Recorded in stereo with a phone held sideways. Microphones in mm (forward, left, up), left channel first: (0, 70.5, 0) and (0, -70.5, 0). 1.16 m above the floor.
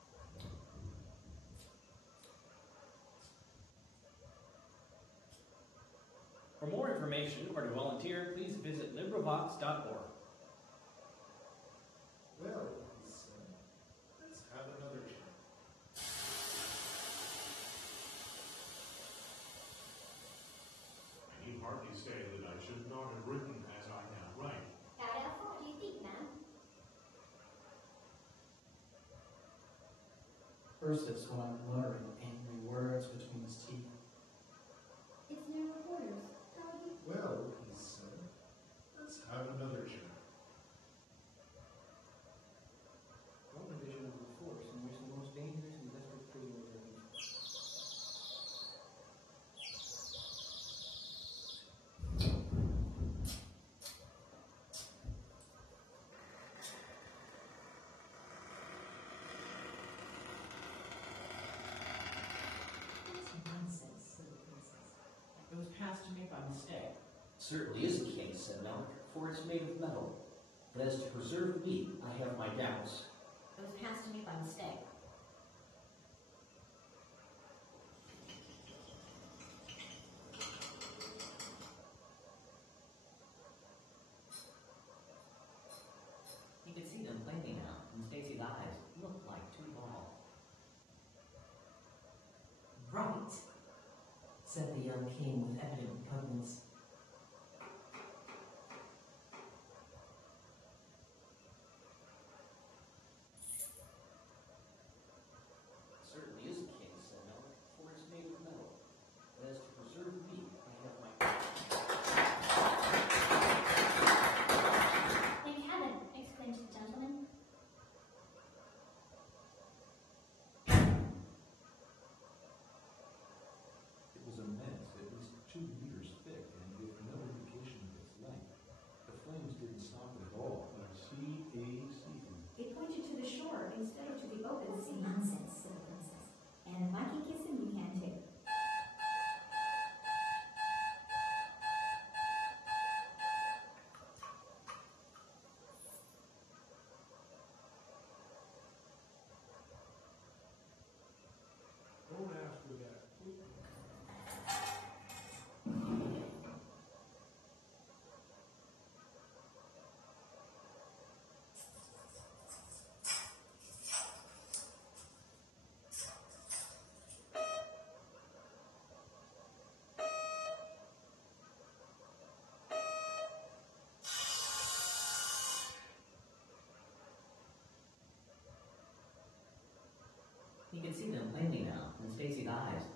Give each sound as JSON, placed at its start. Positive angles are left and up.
{"t": 0.1, "sound": "chewing", "side_deg": 10, "distance_m": 0.6}
{"t": 6.6, "sound": "a man speaking", "side_deg": 15, "distance_m": 0.6}
{"t": 12.3, "sound": "a man speaking", "side_deg": -10, "distance_m": 1.1}
{"t": 15.9, "sound": "a hiss", "side_deg": 25, "distance_m": 1.8}
{"t": 21.3, "sound": "a man speaking", "side_deg": 90, "distance_m": 1.1}
{"t": 25.0, "sound": "a woman speaking", "side_deg": -50, "distance_m": 0.8}
{"t": 30.8, "sound": "a man speaking", "side_deg": 40, "distance_m": 1.2}
{"t": 35.3, "sound": "a woman speaking", "side_deg": 85, "distance_m": 1.4}
{"t": 37.0, "sound": "a man speaking", "side_deg": 80, "distance_m": 1.7}
{"t": 43.5, "sound": "a man speaking", "side_deg": 5, "distance_m": 0.6}
{"t": 47.1, "sound": "a bird", "side_deg": 45, "distance_m": 0.5}
{"t": 52.0, "sound": "chewing", "side_deg": 35, "distance_m": 0.8}
{"t": 56.1, "sound": "a squeak", "side_deg": 20, "distance_m": 0.6}
{"t": 63.1, "sound": "a woman speaking", "side_deg": 30, "distance_m": 1.6}
{"t": 65.5, "sound": "a woman speaking", "side_deg": 75, "distance_m": 1.9}
{"t": 67.4, "sound": "a man speaking", "side_deg": -35, "distance_m": 0.9}
{"t": 73.6, "sound": "a woman speaking", "side_deg": 15, "distance_m": 0.9}
{"t": 77.7, "sound": "writing", "side_deg": 65, "distance_m": 1.5}
{"t": 84.3, "sound": "a clink", "side_deg": 40, "distance_m": 1.6}
{"t": 86.7, "sound": "a man speaking", "side_deg": 40, "distance_m": 0.7}
{"t": 92.8, "sound": "a woman speaking", "side_deg": 30, "distance_m": 1.6}
{"t": 97.6, "sound": "chopping", "side_deg": 30, "distance_m": 1.0}
{"t": 103.4, "sound": "keys jangling", "side_deg": 5, "distance_m": 0.7}
{"t": 106.0, "sound": "a man speaking", "side_deg": 0, "distance_m": 1.1}
{"t": 111.2, "sound": "a clap", "side_deg": 60, "distance_m": 1.4}
{"t": 115.4, "sound": "a woman speaking", "side_deg": 30, "distance_m": 0.9}
{"t": 120.7, "sound": "a door slam", "side_deg": 40, "distance_m": 1.4}
{"t": 124.2, "sound": "a man speaking", "side_deg": 5, "distance_m": 0.7}
{"t": 130.7, "sound": "a man speaking", "side_deg": -30, "distance_m": 0.7}
{"t": 132.6, "sound": "a woman speaking", "side_deg": 80, "distance_m": 1.6}
{"t": 134.7, "sound": "a woman speaking", "side_deg": -45, "distance_m": 0.6}
{"t": 138.5, "sound": "an alarm clock", "side_deg": 70, "distance_m": 0.9}
{"t": 143.8, "sound": "a running tap", "side_deg": 15, "distance_m": 0.5}
{"t": 145.7, "sound": "keys jangling", "side_deg": 15, "distance_m": 1.0}
{"t": 152.1, "sound": "a man speaking", "side_deg": 80, "distance_m": 1.8}
{"t": 153.4, "sound": "a dropped coin", "side_deg": 30, "distance_m": 1.3}
{"t": 155.7, "sound": "a drawer", "side_deg": 50, "distance_m": 0.8}
{"t": 161.6, "sound": "tearing paper", "side_deg": 75, "distance_m": 1.0}
{"t": 167.3, "sound": "a doorbell", "side_deg": 0, "distance_m": 0.5}
{"t": 174.0, "sound": "sawing", "side_deg": 25, "distance_m": 1.3}
{"t": 180.7, "sound": "a man speaking", "side_deg": -30, "distance_m": 0.6}